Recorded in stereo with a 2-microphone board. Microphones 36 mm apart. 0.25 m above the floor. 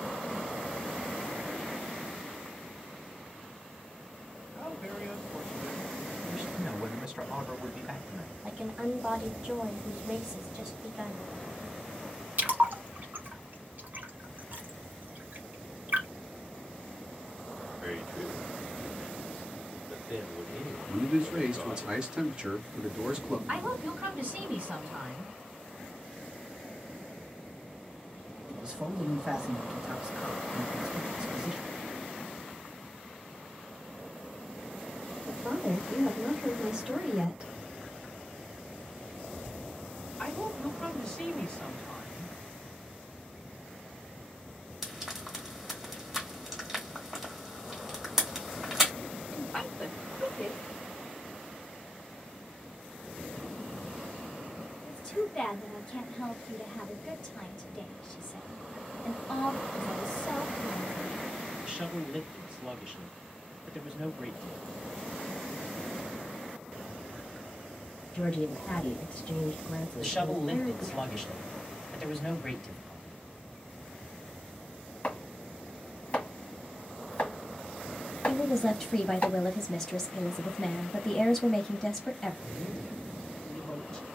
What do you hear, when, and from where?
4.5 s a man speaking: 10° right (ahead or behind), 1.6 m; by 5.8 s 15° left (ahead or behind), 1.7 m
6.2 s a man speaking: 20° right (ahead or behind), 1.3 m
8.4 s a woman speaking: 15° right (ahead or behind), 1.6 m
12.4 s a splash: 50° right (ahead or behind), 0.9 m
17.8 s a man speaking: 25° right (ahead or behind), 1.7 m
20.9 s a man speaking: 25° right (ahead or behind), 1.1 m
23.5 s a woman speaking: 40° right (ahead or behind), 1.8 m
28.5 s a man speaking: 20° right (ahead or behind), 0.9 m
35.3 s a woman speaking: 15° right (ahead or behind), 1.5 m
40.2 s a woman speaking: 20° left (ahead or behind), 1.4 m
44.8 s frying: 10° right (ahead or behind), 1.4 m
49.3 s a woman speaking: 15° right (ahead or behind), 1.3 m
54.9 s a woman speaking: 15° left (ahead or behind), 1.3 m
61.6 s a man speaking: 20° right (ahead or behind), 1.3 m
68.1 s a woman speaking: 30° left (ahead or behind), 1.7 m
70.0 s a man speaking: 5° left (ahead or behind), 1.7 m
75.0 s chopping: 35° left (ahead or behind), 1.6 m
78.3 s a woman speaking: 10° left (ahead or behind), 1.0 m
82.4 s a man speaking: 10° left (ahead or behind), 1.8 m